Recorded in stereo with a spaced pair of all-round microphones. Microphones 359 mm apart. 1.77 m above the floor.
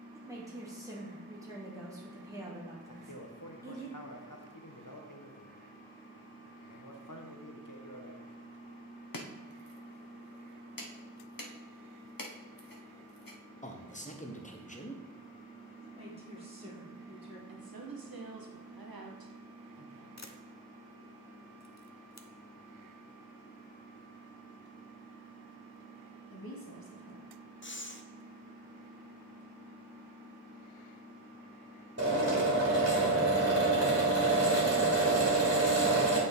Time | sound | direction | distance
0.1 | a woman speaking | 10° right (ahead or behind) | 1.1 m
2.9 | a man speaking | 60° left (ahead or behind) | 1.0 m
9.1 | chopping | 65° left (ahead or behind) | 0.8 m
13.6 | a man speaking | 20° left (ahead or behind) | 0.7 m
15.8 | a woman speaking | 15° right (ahead or behind) | 2 m
17.5 | a woman speaking | 75° right (ahead or behind) | 0.9 m
20.2 | a camera shutter | 50° left (ahead or behind) | 0.5 m
26.3 | a woman speaking | 75° left (ahead or behind) | 1.9 m
27.6 | breathing | 35° left (ahead or behind) | 0.5 m
32.0 | a drill | 40° right (ahead or behind) | 2.5 m